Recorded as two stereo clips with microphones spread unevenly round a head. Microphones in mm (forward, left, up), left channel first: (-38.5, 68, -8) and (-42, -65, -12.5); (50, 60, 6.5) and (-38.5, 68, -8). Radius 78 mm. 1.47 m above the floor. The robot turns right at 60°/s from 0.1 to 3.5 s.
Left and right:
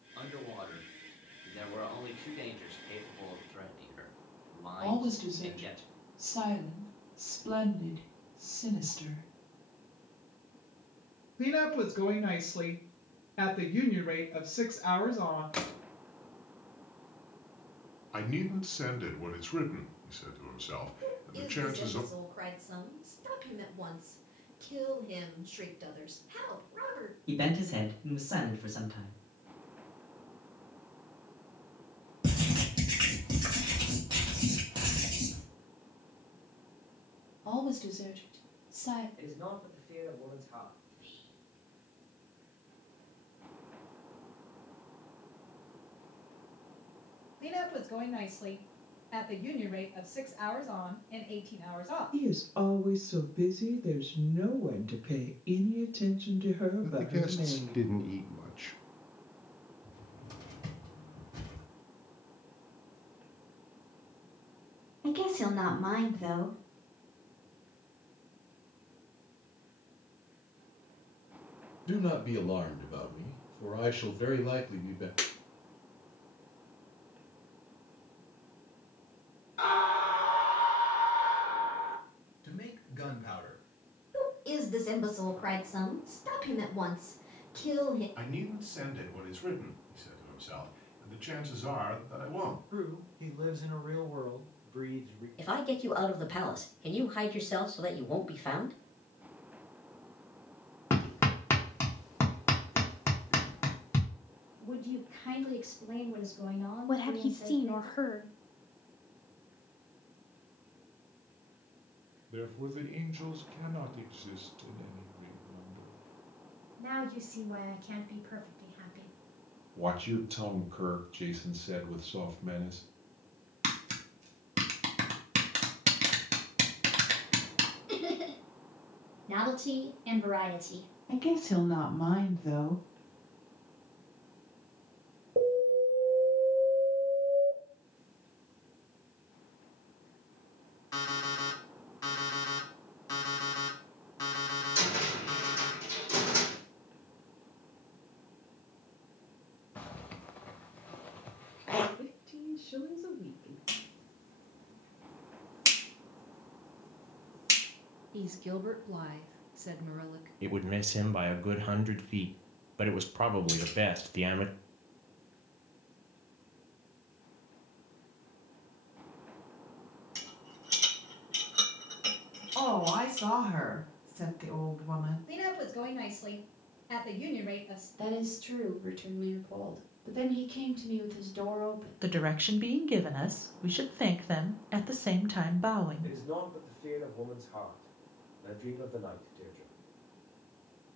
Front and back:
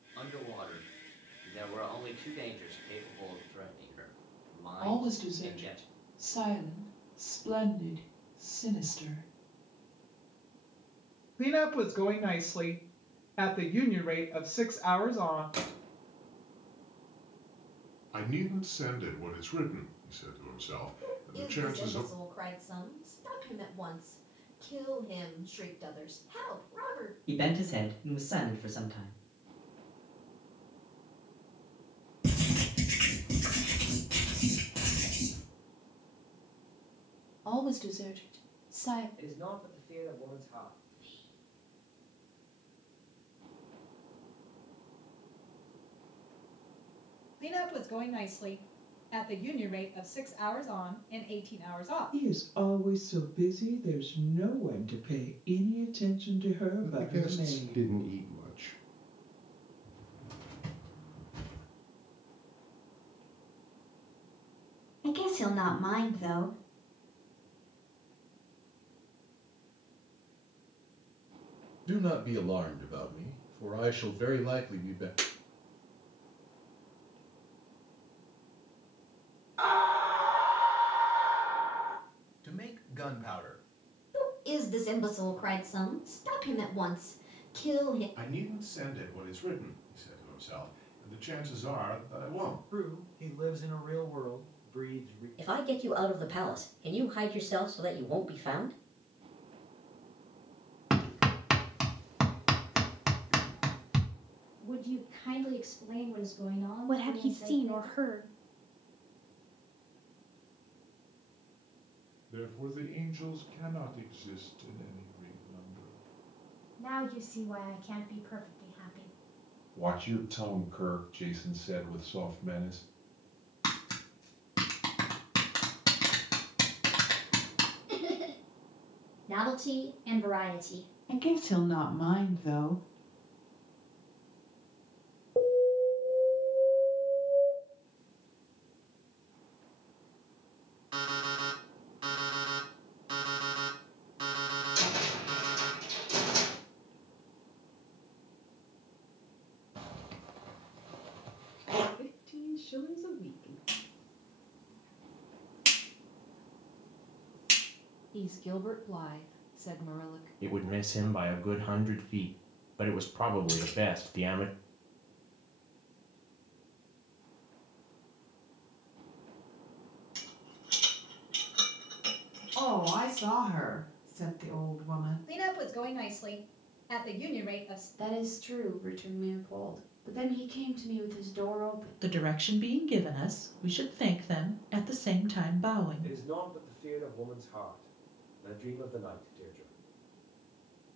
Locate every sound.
0.1 s a man speaking: 25° right, 1.5 m; by 5.8 s 175° left, 1.5 m
4.8 s a woman speaking: 155° right, 2.5 m
11.4 s a woman speaking: 55° left, 0.7 m
15.5 s a gunshot: 170° left, 0.7 m
18.1 s a man speaking: 175° left, 1.3 m
21.0 s a woman speaking: 105° right, 1.3 m
27.3 s a man speaking: 155° right, 2 m
32.2 s writing: 150° right, 1.7 m
37.5 s a woman speaking: 55° left, 1.0 m
39.2 s a man speaking: 155° right, 2.5 m
40.9 s whispering: 160° right, 3 m
47.4 s a woman speaking: 5° left, 1.2 m
52.1 s a woman speaking: 165° right, 1.8 m
56.8 s a man speaking: straight behind, 0.5 m
59.8 s a cupboard door: 150° right, 2 m
65.0 s a woman speaking: 10° right, 1.2 m
71.9 s a man speaking: 150° left, 1.2 m
75.2 s breaking glass: 175° right, 2 m
79.6 s a scream: 120° left, 1.1 m
82.4 s a man speaking: 60° left, 1.4 m
84.1 s a woman speaking: 5° left, 1.1 m
88.2 s a man speaking: 175° right, 3 m
92.7 s a man speaking: 150° right, 1.5 m
95.4 s a woman speaking: 175° left, 1.9 m
100.9 s hammering: 70° left, 1.0 m
104.6 s a woman speaking: 170° right, 2.5 m
106.9 s a woman speaking: 150° left, 0.7 m
112.3 s a man speaking: 135° right, 0.9 m
116.8 s a woman speaking: 90° right, 1.2 m
119.8 s a man speaking: 135° right, 1.1 m
123.6 s tapping: 50° right, 0.7 m
127.9 s laughter: straight behind, 3 m
129.3 s a woman speaking: 130° right, 2.5 m
131.1 s a woman speaking: 20° left, 0.9 m
135.4 s an alarm: 80° right, 0.8 m
140.9 s an alarm clock: 150° left, 1.5 m
144.8 s a cupboard door: 160° right, 3 m
149.8 s a zipper: 165° left, 0.6 m
152.0 s a woman speaking: straight ahead, 0.8 m
153.7 s a clap: 155° right, 1.8 m
158.1 s a woman speaking: 65° right, 0.5 m
160.4 s a man speaking: 125° right, 0.6 m
163.5 s a splash: 100° right, 1.1 m
170.2 s a rattle: 155° right, 2 m
172.6 s a woman speaking: 170° right, 1.8 m
175.3 s a woman speaking: 30° left, 1.2 m
178.0 s a woman speaking: 140° right, 2 m
182.0 s a woman speaking: 165° right, 0.7 m
186.0 s a man speaking: 150° right, 2.5 m